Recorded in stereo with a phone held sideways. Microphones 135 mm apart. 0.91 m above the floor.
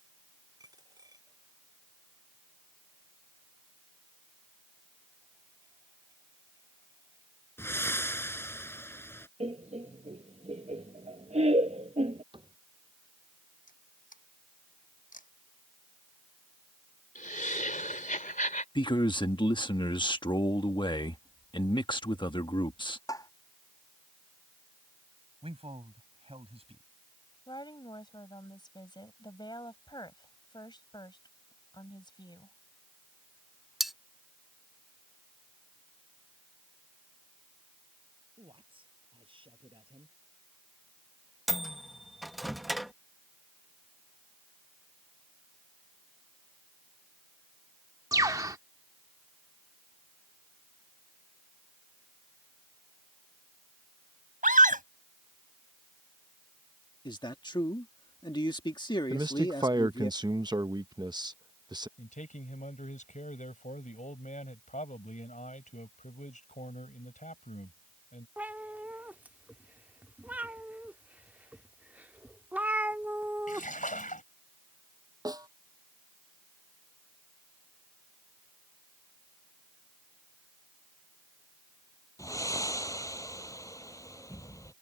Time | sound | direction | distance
0.6 | a dropped coin | 30° right (ahead or behind) | ?
7.6 | breathing | 20° left (ahead or behind) | ?
9.4 | laughter | 55° right (ahead or behind) | ?
12.3 | a cupboard door | 40° right (ahead or behind) | ?
13.7 | a camera shutter | 85° left | ?
17.1 | laughter | 75° left (ahead or behind) | ?
18.8 | a man speaking | 35° left (ahead or behind) | ?
23.1 | tapping | 25° left (ahead or behind) | ?
25.4 | a man speaking | 50° right (ahead or behind) | ?
27.5 | a woman speaking | 35° left (ahead or behind) | ?
33.8 | cutlery clinking | centre (ahead or behind) | ?
38.4 | a man speaking | 40° right (ahead or behind) | ?
41.5 | a microwave | centre (ahead or behind) | ?
48.1 | a bird | 25° right (ahead or behind) | ?
54.4 | a scream | 85° right | ?
57.0 | a man speaking | 35° left (ahead or behind) | ?
59.1 | a man speaking | 30° right (ahead or behind) | ?
62.0 | a man speaking | 70° left (ahead or behind) | ?
68.4 | a cat meowing | 10° right (ahead or behind) | ?
73.5 | a splash | 85° left | ?
75.2 | a snare drum | 30° right (ahead or behind) | ?
82.2 | breathing | 25° left (ahead or behind) | ?